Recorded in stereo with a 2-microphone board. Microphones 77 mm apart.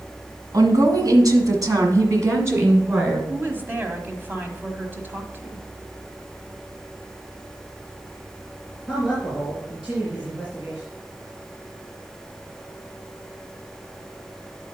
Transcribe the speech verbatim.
On going into the town, he began to inquire, who is there I can find for her to talk to? Tom Lefferhole continued his investigation.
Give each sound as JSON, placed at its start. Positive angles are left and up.
{"t": 0.5, "sound": "a woman speaking", "side_deg": -50, "distance_m": 1.6}
{"t": 3.3, "sound": "a woman speaking", "side_deg": -25, "distance_m": 1.3}
{"t": 8.9, "sound": "a man speaking", "side_deg": 5, "distance_m": 3.5}